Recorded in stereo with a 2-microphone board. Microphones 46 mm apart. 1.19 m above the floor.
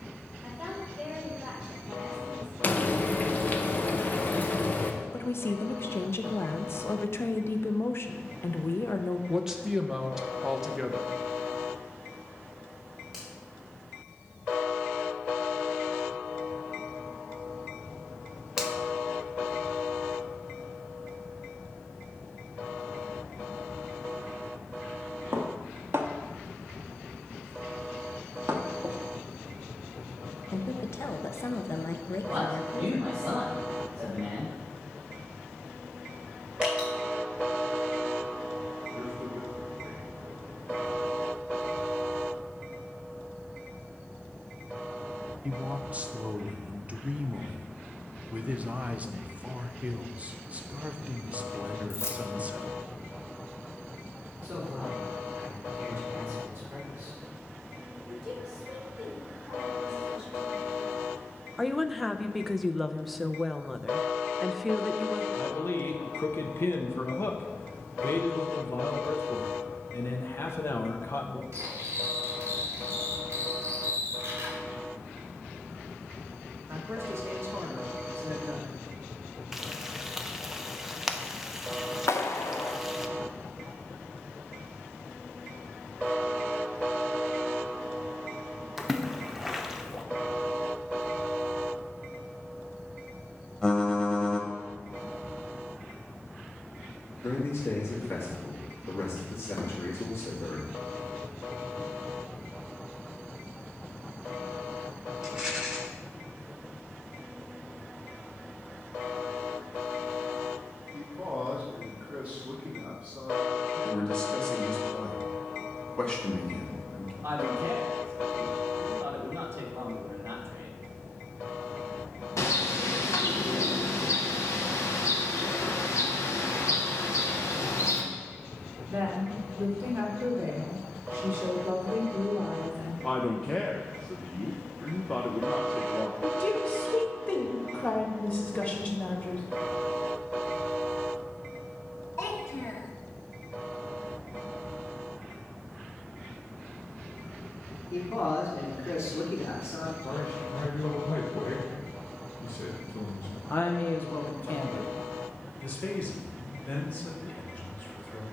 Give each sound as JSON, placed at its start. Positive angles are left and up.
{"t": 0.4, "sound": "a woman speaking", "side_deg": -15, "distance_m": 1.1}
{"t": 2.6, "sound": "frying", "side_deg": 35, "distance_m": 0.9}
{"t": 5.1, "sound": "a woman speaking", "side_deg": 55, "distance_m": 0.7}
{"t": 9.3, "sound": "a man speaking", "side_deg": -10, "distance_m": 0.8}
{"t": 13.1, "sound": "a finger snap", "side_deg": -5, "distance_m": 3.0}
{"t": 18.6, "sound": "a finger snap", "side_deg": -10, "distance_m": 1.0}
{"t": 25.3, "sound": "dishes clattering", "side_deg": -50, "distance_m": 0.9}
{"t": 30.5, "sound": "a woman speaking", "side_deg": 60, "distance_m": 0.7}
{"t": 32.3, "sound": "a man speaking", "side_deg": -45, "distance_m": 4.0}
{"t": 36.6, "sound": "dripping", "side_deg": -20, "distance_m": 2.5}
{"t": 38.9, "sound": "a man speaking", "side_deg": -50, "distance_m": 1.7}
{"t": 45.4, "sound": "a man speaking", "side_deg": -30, "distance_m": 0.6}
{"t": 51.9, "sound": "keys jangling", "side_deg": 60, "distance_m": 0.8}
{"t": 54.4, "sound": "a man speaking", "side_deg": -35, "distance_m": 4.0}
{"t": 58.1, "sound": "a woman speaking", "side_deg": -20, "distance_m": 4.0}
{"t": 61.6, "sound": "a woman speaking", "side_deg": 0, "distance_m": 0.5}
{"t": 65.3, "sound": "a man speaking", "side_deg": 55, "distance_m": 1.0}
{"t": 71.5, "sound": "cutlery clinking", "side_deg": -65, "distance_m": 2.5}
{"t": 76.7, "sound": "a man speaking", "side_deg": -55, "distance_m": 1.1}
{"t": 79.5, "sound": "frying", "side_deg": -5, "distance_m": 0.5}
{"t": 82.1, "sound": "a clap", "side_deg": 70, "distance_m": 0.6}
{"t": 88.8, "sound": "a splash", "side_deg": -5, "distance_m": 0.7}
{"t": 93.6, "sound": "typing on a keyboard", "side_deg": 10, "distance_m": 1.2}
{"t": 97.2, "sound": "a man speaking", "side_deg": 60, "distance_m": 2.0}
{"t": 99.6, "sound": "a thud", "side_deg": 65, "distance_m": 1.6}
{"t": 105.2, "sound": "a rattle", "side_deg": -20, "distance_m": 4.0}
{"t": 110.9, "sound": "a man speaking", "side_deg": -25, "distance_m": 3.0}
{"t": 113.8, "sound": "a man speaking", "side_deg": 20, "distance_m": 2.0}
{"t": 117.2, "sound": "a man speaking", "side_deg": -55, "distance_m": 1.6}
{"t": 122.4, "sound": "a bird", "side_deg": 80, "distance_m": 1.2}
{"t": 128.9, "sound": "a woman speaking", "side_deg": -40, "distance_m": 3.0}
{"t": 133.0, "sound": "a man speaking", "side_deg": 10, "distance_m": 0.7}
{"t": 136.2, "sound": "a woman speaking", "side_deg": 30, "distance_m": 1.6}
{"t": 142.2, "sound": "a child speaking", "side_deg": 65, "distance_m": 1.5}
{"t": 147.9, "sound": "a man speaking", "side_deg": 60, "distance_m": 3.0}
{"t": 150.0, "sound": "a man speaking", "side_deg": 60, "distance_m": 1.0}
{"t": 153.5, "sound": "a woman speaking", "side_deg": 40, "distance_m": 0.8}
{"t": 155.6, "sound": "a man speaking", "side_deg": 35, "distance_m": 1.5}